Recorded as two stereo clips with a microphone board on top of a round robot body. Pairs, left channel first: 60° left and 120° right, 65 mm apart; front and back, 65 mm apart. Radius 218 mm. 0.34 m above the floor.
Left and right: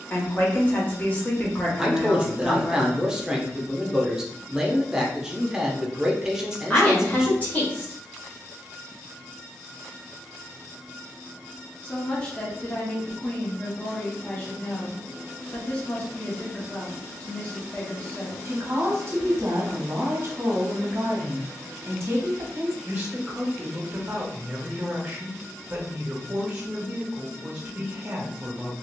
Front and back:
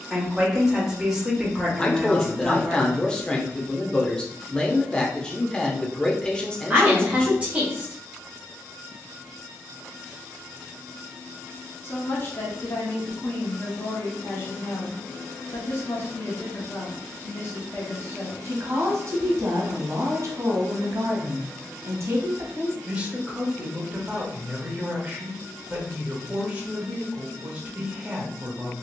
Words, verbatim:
I'm quite content to be a sleeping partner I in my told you that I elsewhere. found your strength with women voters lay in the fact that you had, with great patience and Ian has a taste. So much that did I make the Queen, her glory I should know. But this must be a different realm to Missus Beggar's so. She caused to be dug a large hole in the garden, and taking the prince. Mister Koki looked about in every direction, but neither horse nor vehicle was to be had for love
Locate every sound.
0.1 s a woman speaking: 100° left, 1.6 m
1.8 s a man speaking: 50° right, 1.1 m
6.7 s a woman speaking: 120° left, 1.6 m
11.8 s a woman speaking: 5° left, 1.3 m
18.4 s a woman speaking: 165° right, 1.3 m
22.9 s a man speaking: 150° right, 1.2 m